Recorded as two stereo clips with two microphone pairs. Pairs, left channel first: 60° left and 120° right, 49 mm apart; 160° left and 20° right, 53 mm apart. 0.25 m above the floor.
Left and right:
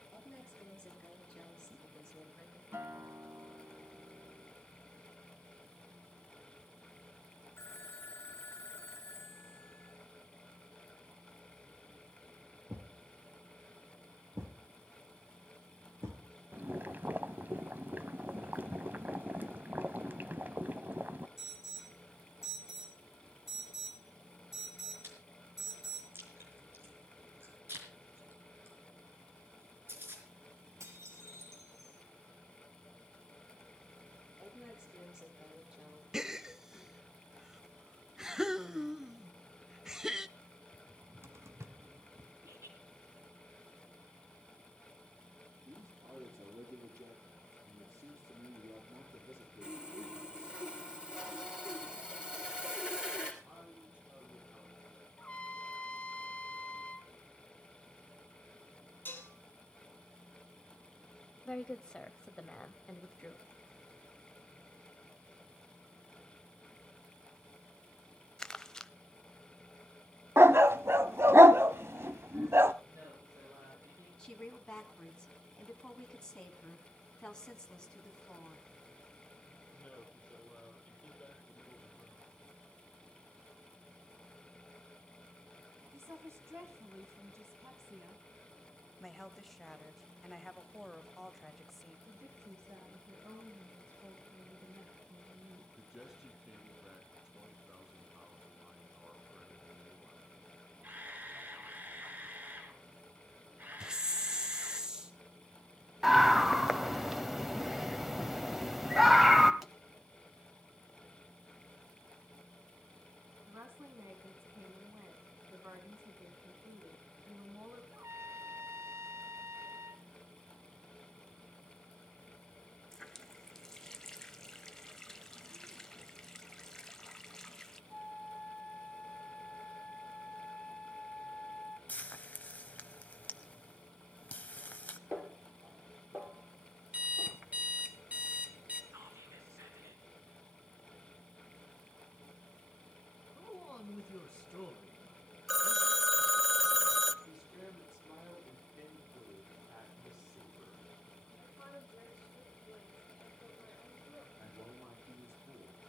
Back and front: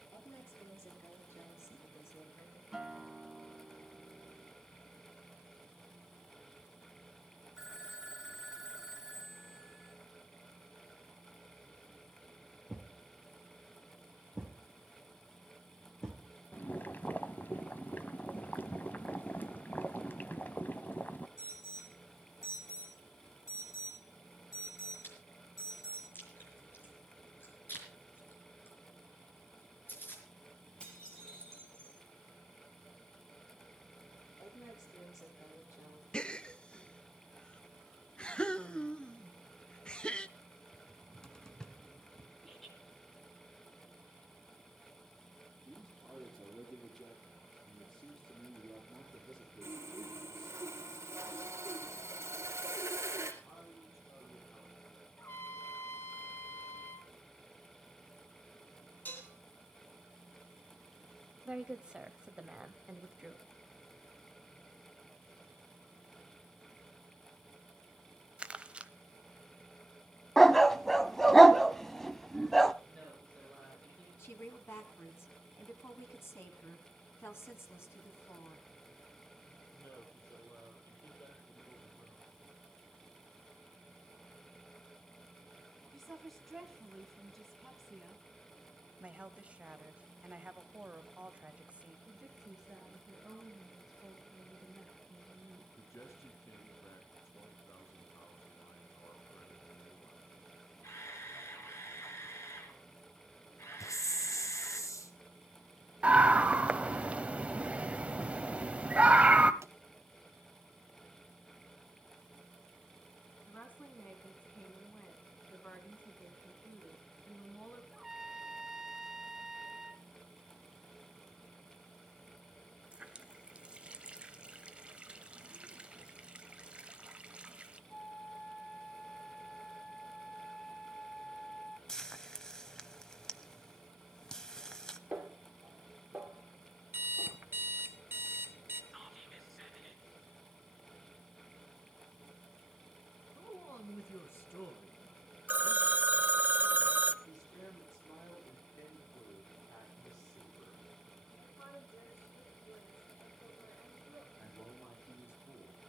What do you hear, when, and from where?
0.1 s a woman speaking: 130° left, 6 m; by 2.6 s 135° left, 4 m
2.7 s a guitar: 105° right, 1.5 m
7.6 s a phone ringing: 65° left, 1.7 m
12.7 s a thud: 115° right, 3 m
16.5 s boiling: 155° right, 0.7 m
21.4 s an alarm: 150° left, 6 m
25.0 s chewing: 155° right, 4.5 m
30.8 s dishes clattering: 130° right, 4.5 m
34.4 s a woman speaking: 165° left, 7.5 m
36.1 s a gasp: 175° right, 0.6 m
40.7 s a cupboard door: 120° right, 1.4 m
42.4 s laughter: 115° right, 4.5 m
45.6 s a man speaking: 120° right, 7 m
49.6 s sawing: 50° right, 3 m
53.4 s a man speaking: straight behind, 6.5 m
55.2 s a trumpet: 125° left, 1.0 m
59.0 s dishes clattering: 110° left, 4 m
61.5 s a woman speaking: 20° left, 1.0 m
68.4 s crumpling: 5° left, 0.6 m
70.4 s a dog barking: 115° right, 0.7 m
72.8 s a man speaking: 130° right, 9 m
74.2 s a woman speaking: 135° left, 2 m
79.7 s a man speaking: 120° left, 8.5 m
85.9 s a woman speaking: 115° right, 3 m
89.0 s a woman speaking: 25° right, 1.0 m
92.1 s a woman speaking: 105° right, 3.5 m
95.8 s a man speaking: 165° left, 3 m
100.8 s a camera shutter: 170° right, 2.5 m
103.8 s a hiss: 165° left, 1.1 m
106.0 s a scream: 40° right, 1.2 m
109.6 s a pop: 35° right, 1.5 m
113.5 s a woman speaking: 145° right, 3 m
117.9 s a trumpet: 100° right, 0.5 m
122.9 s a running tap: 5° right, 0.7 m
127.9 s a flute: 110° left, 1.5 m
131.9 s frying: 95° left, 0.9 m
135.1 s a snare drum: 80° right, 3.5 m
136.9 s an alarm clock: 60° right, 1.3 m
138.9 s whispering: 110° right, 2.5 m
143.3 s a man speaking: 130° left, 2.5 m
145.5 s a phone ringing: 30° right, 0.7 m
147.2 s a man speaking: 165° left, 9.5 m
151.4 s a woman speaking: 135° left, 8 m
154.4 s a man speaking: 160° right, 9.5 m